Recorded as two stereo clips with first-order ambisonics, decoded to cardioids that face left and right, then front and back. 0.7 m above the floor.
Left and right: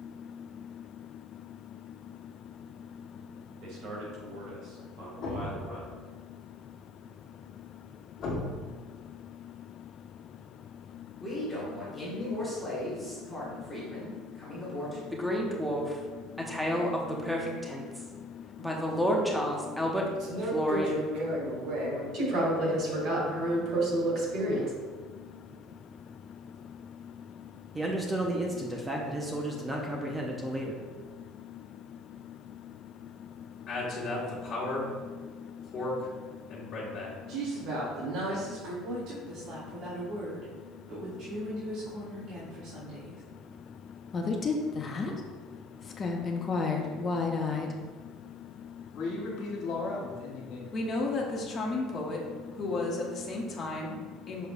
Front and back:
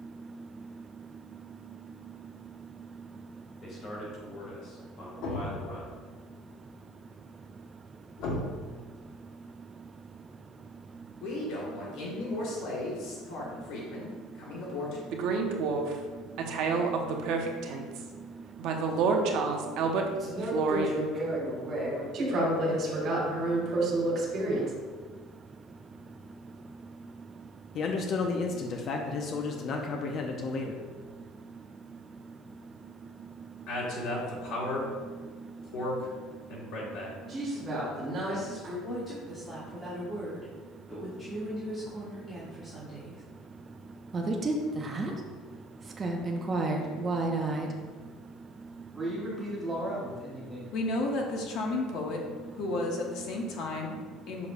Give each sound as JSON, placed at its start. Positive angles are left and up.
{"t": 3.6, "sound": "a man speaking", "azimuth_deg": -60, "distance_m": 3.0}
{"t": 5.2, "sound": "a thud", "azimuth_deg": 30, "distance_m": 2.5}
{"t": 11.2, "sound": "a man speaking", "azimuth_deg": 10, "distance_m": 2.0}
{"t": 15.1, "sound": "a woman speaking", "azimuth_deg": 180, "distance_m": 0.8}
{"t": 20.1, "sound": "a man speaking", "azimuth_deg": -115, "distance_m": 1.8}
{"t": 22.1, "sound": "a woman speaking", "azimuth_deg": -130, "distance_m": 2.5}
{"t": 27.8, "sound": "a man speaking", "azimuth_deg": -15, "distance_m": 0.5}
{"t": 33.7, "sound": "a man speaking", "azimuth_deg": 30, "distance_m": 2.0}
{"t": 37.3, "sound": "a woman speaking", "azimuth_deg": -110, "distance_m": 1.8}
{"t": 38.8, "sound": "a woman speaking", "azimuth_deg": -75, "distance_m": 1.7}
{"t": 44.1, "sound": "a woman speaking", "azimuth_deg": 135, "distance_m": 0.6}
{"t": 49.0, "sound": "a man speaking", "azimuth_deg": 105, "distance_m": 1.5}
{"t": 50.7, "sound": "a woman speaking", "azimuth_deg": 30, "distance_m": 1.1}